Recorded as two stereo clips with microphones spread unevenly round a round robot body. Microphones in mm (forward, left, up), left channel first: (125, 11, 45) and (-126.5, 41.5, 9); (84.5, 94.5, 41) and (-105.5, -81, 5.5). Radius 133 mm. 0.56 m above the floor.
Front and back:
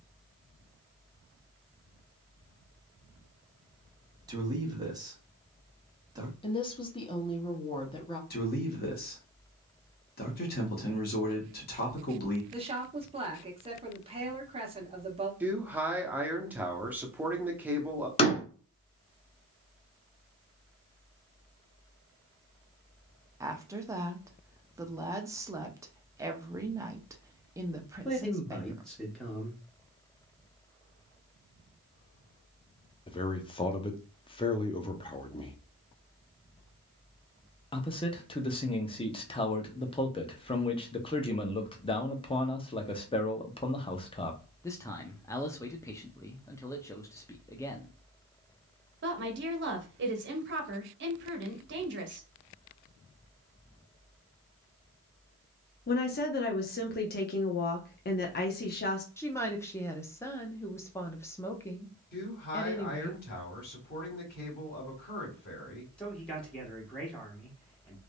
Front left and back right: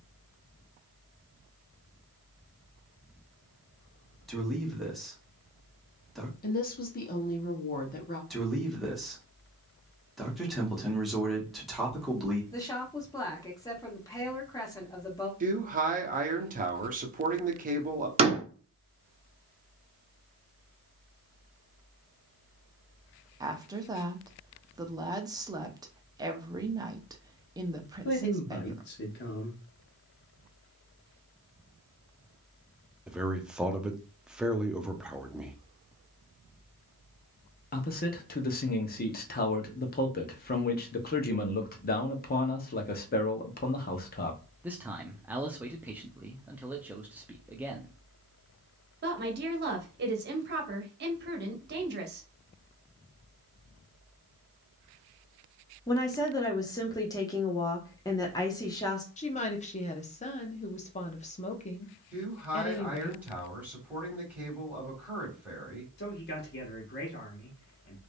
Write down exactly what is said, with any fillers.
To leave this. And this was the only reward that Ralph... To relieve this, Doctor Templeton resorted to topical bleach. The shop was black, except for the paler crescent of the bulk... Two high iron towers supporting the cable up... After that, the lads slept every night in the princess' bedroom. Said Tom. The very thought of it fairly overpowered me. Opposite to the singing seats towered the pulpit, from which the clergyman looked down upon us like a sparrow upon the housetop. This time, Alice waited patiently until it chose to speak again. But, my dear love, it is improper, imprudent, dangerous. When I said that I was simply taking a walk and that icy Shasta... She might if she had a son who was fond of smoking. Two high iron towers supporting the cable of a current ferry. So he got together a great army and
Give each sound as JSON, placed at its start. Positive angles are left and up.
{"t": 4.3, "sound": "a man speaking", "azimuth_deg": 150, "distance_m": 1.3}
{"t": 6.4, "sound": "a woman speaking", "azimuth_deg": 55, "distance_m": 1.0}
{"t": 8.3, "sound": "a man speaking", "azimuth_deg": -55, "distance_m": 1.3}
{"t": 12.5, "sound": "a woman speaking", "azimuth_deg": 120, "distance_m": 1.1}
{"t": 15.4, "sound": "a man speaking", "azimuth_deg": -115, "distance_m": 0.9}
{"t": 18.2, "sound": "a door slam", "azimuth_deg": -80, "distance_m": 1.1}
{"t": 23.4, "sound": "a woman speaking", "azimuth_deg": -155, "distance_m": 0.7}
{"t": 28.1, "sound": "a man speaking", "azimuth_deg": 85, "distance_m": 1.1}
{"t": 33.1, "sound": "a man speaking", "azimuth_deg": -70, "distance_m": 0.6}
{"t": 37.7, "sound": "a man speaking", "azimuth_deg": 55, "distance_m": 0.8}
{"t": 44.6, "sound": "a man speaking", "azimuth_deg": -90, "distance_m": 0.6}
{"t": 49.0, "sound": "a woman speaking", "azimuth_deg": -165, "distance_m": 1.2}
{"t": 55.9, "sound": "a woman speaking", "azimuth_deg": -35, "distance_m": 0.7}
{"t": 59.2, "sound": "a woman speaking", "azimuth_deg": 75, "distance_m": 0.8}
{"t": 62.1, "sound": "a man speaking", "azimuth_deg": -60, "distance_m": 2.0}
{"t": 66.0, "sound": "a man speaking", "azimuth_deg": 85, "distance_m": 1.4}